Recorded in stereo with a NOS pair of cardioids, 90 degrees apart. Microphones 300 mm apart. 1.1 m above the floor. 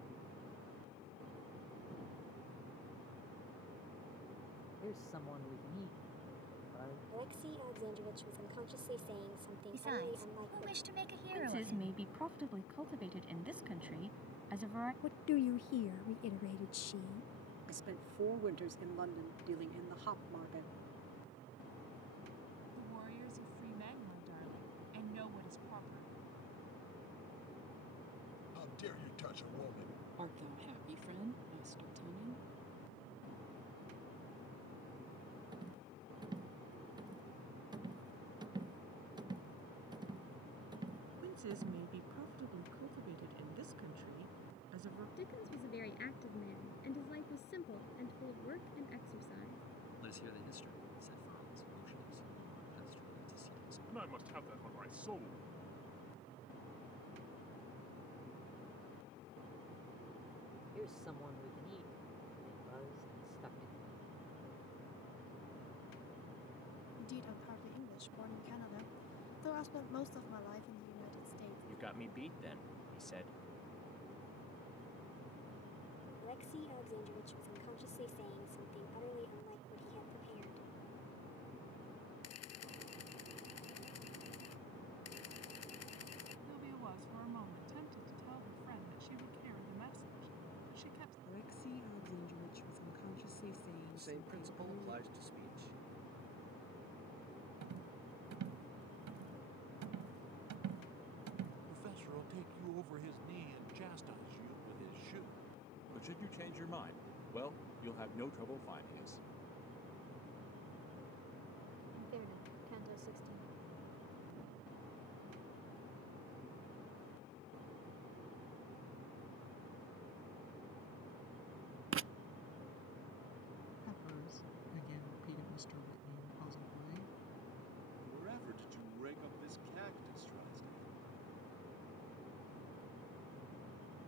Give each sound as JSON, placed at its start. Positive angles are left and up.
{"t": 4.8, "sound": "a man speaking", "azimuth_deg": 10}
{"t": 7.1, "sound": "a woman speaking", "azimuth_deg": -15}
{"t": 9.7, "sound": "a woman speaking", "azimuth_deg": -35}
{"t": 11.3, "sound": "a woman speaking", "azimuth_deg": -5}
{"t": 15.0, "sound": "a woman speaking", "azimuth_deg": 55}
{"t": 17.7, "sound": "a woman speaking", "azimuth_deg": -55}
{"t": 22.8, "sound": "a woman speaking", "azimuth_deg": -60}
{"t": 28.6, "sound": "a man speaking", "azimuth_deg": 65}
{"t": 30.2, "sound": "a woman speaking", "azimuth_deg": -25}
{"t": 35.5, "sound": "a rattle", "azimuth_deg": -15}
{"t": 41.2, "sound": "a woman speaking", "azimuth_deg": -65}
{"t": 45.2, "sound": "a woman speaking", "azimuth_deg": 30}
{"t": 50.0, "sound": "a man speaking", "azimuth_deg": 45}
{"t": 53.9, "sound": "a man speaking", "azimuth_deg": -5}
{"t": 60.8, "sound": "a man speaking", "azimuth_deg": 0}
{"t": 67.0, "sound": "a woman speaking", "azimuth_deg": 60}
{"t": 71.7, "sound": "a man speaking", "azimuth_deg": 0}
{"t": 76.2, "sound": "a woman speaking", "azimuth_deg": 20}
{"t": 82.2, "sound": "a camera shutter", "azimuth_deg": 55}
{"t": 86.5, "sound": "a woman speaking", "azimuth_deg": -65}
{"t": 91.2, "sound": "a woman speaking", "azimuth_deg": 30}
{"t": 93.9, "sound": "a man speaking", "azimuth_deg": -35}
{"t": 97.6, "sound": "a rattle", "azimuth_deg": -70}
{"t": 101.7, "sound": "a man speaking", "azimuth_deg": -70}
{"t": 105.9, "sound": "a man speaking", "azimuth_deg": 10}
{"t": 111.9, "sound": "a woman speaking", "azimuth_deg": -60}
{"t": 121.9, "sound": "writing", "azimuth_deg": -45}
{"t": 123.8, "sound": "a woman speaking", "azimuth_deg": 50}
{"t": 128.1, "sound": "a man speaking", "azimuth_deg": -55}